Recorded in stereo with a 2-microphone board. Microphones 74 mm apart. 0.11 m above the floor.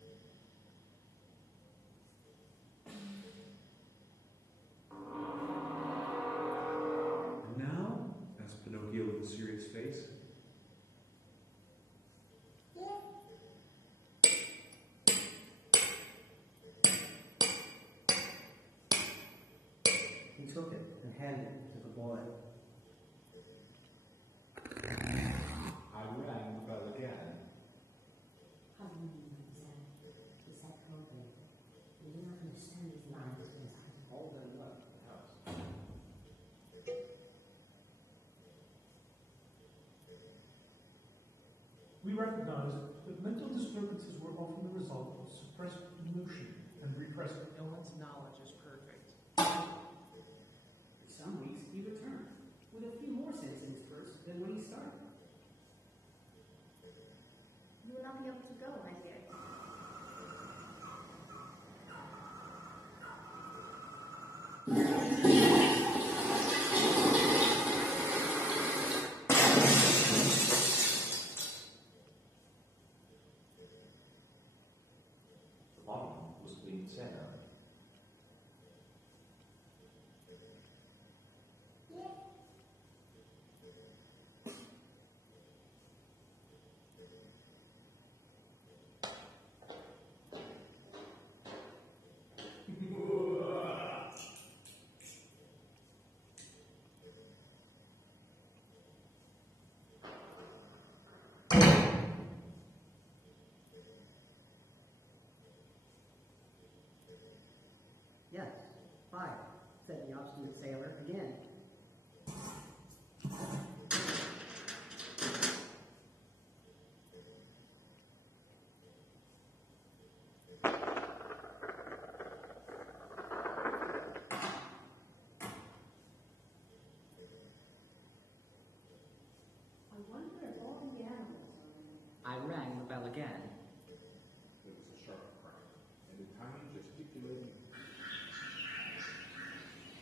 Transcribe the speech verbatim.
And now, asked Pinocchio with a serious face. He took it and handed it to the boy. I rang the bell again. How do you mean, Dad? He said Kobe. You do not understand his mind because I have all them left the house. We recognize that mental disturbances were often the result of suppressed emotion and repressed. No one's knowledge is perfect. Some weeks he returned with a few more cents in his purse than when he started. You will not be able to go, my dear. The bottom was clean sand. Yes, fire, said the obstinate sailor again. I wonder if all the animals are in. I rang the bell again. There was a sharp crack, and the tiny gesticulating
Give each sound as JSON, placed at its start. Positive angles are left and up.
{"t": 2.9, "sound": "a snare drum", "side_deg": 10, "distance_m": 4.0}
{"t": 4.9, "sound": "a squeak", "side_deg": -15, "distance_m": 3.0}
{"t": 7.4, "sound": "a man speaking", "side_deg": 25, "distance_m": 1.9}
{"t": 12.8, "sound": "a child speaking", "side_deg": 45, "distance_m": 1.3}
{"t": 14.2, "sound": "hammering", "side_deg": -65, "distance_m": 1.2}
{"t": 20.4, "sound": "a man speaking", "side_deg": -30, "distance_m": 2.0}
{"t": 24.6, "sound": "a zipper", "side_deg": -30, "distance_m": 0.6}
{"t": 25.9, "sound": "a man speaking", "side_deg": 30, "distance_m": 2.0}
{"t": 28.7, "sound": "a woman speaking", "side_deg": -40, "distance_m": 2.5}
{"t": 34.1, "sound": "a man speaking", "side_deg": -50, "distance_m": 3.0}
{"t": 35.5, "sound": "a cupboard door", "side_deg": -30, "distance_m": 3.5}
{"t": 36.9, "sound": "a cowbell", "side_deg": -30, "distance_m": 0.8}
{"t": 42.0, "sound": "a man speaking", "side_deg": -60, "distance_m": 4.0}
{"t": 47.5, "sound": "a woman speaking", "side_deg": 20, "distance_m": 1.2}
{"t": 49.4, "sound": "a thud", "side_deg": 65, "distance_m": 3.0}
{"t": 51.0, "sound": "a man speaking", "side_deg": -30, "distance_m": 2.0}
{"t": 57.8, "sound": "a woman speaking", "side_deg": 35, "distance_m": 1.8}
{"t": 59.3, "sound": "a bird", "side_deg": -50, "distance_m": 3.0}
{"t": 64.7, "sound": "a toilet flushing", "side_deg": -20, "distance_m": 2.5}
{"t": 69.3, "sound": "breaking glass", "side_deg": 30, "distance_m": 2.0}
{"t": 75.8, "sound": "a man speaking", "side_deg": -30, "distance_m": 3.5}
{"t": 81.9, "sound": "a child speaking", "side_deg": -5, "distance_m": 1.6}
{"t": 84.5, "sound": "a snare drum", "side_deg": -40, "distance_m": 1.0}
{"t": 89.0, "sound": "footsteps", "side_deg": -65, "distance_m": 1.1}
{"t": 92.7, "sound": "laughter", "side_deg": 25, "distance_m": 1.9}
{"t": 94.1, "sound": "a crack", "side_deg": -40, "distance_m": 5.0}
{"t": 100.0, "sound": "a dropped coin", "side_deg": -70, "distance_m": 3.0}
{"t": 101.5, "sound": "a door slam", "side_deg": 75, "distance_m": 4.0}
{"t": 108.3, "sound": "a man speaking", "side_deg": -25, "distance_m": 1.2}
{"t": 112.3, "sound": "writing", "side_deg": -70, "distance_m": 1.5}
{"t": 113.9, "sound": "a cupboard door", "side_deg": -15, "distance_m": 0.7}
{"t": 120.6, "sound": "a dropped coin", "side_deg": 30, "distance_m": 0.6}
{"t": 124.3, "sound": "a cupboard door", "side_deg": 35, "distance_m": 2.5}
{"t": 129.9, "sound": "a woman speaking", "side_deg": 25, "distance_m": 3.0}
{"t": 132.2, "sound": "a man speaking", "side_deg": -20, "distance_m": 1.1}
{"t": 134.6, "sound": "a man speaking", "side_deg": 35, "distance_m": 2.5}
{"t": 137.7, "sound": "a bird", "side_deg": -60, "distance_m": 4.5}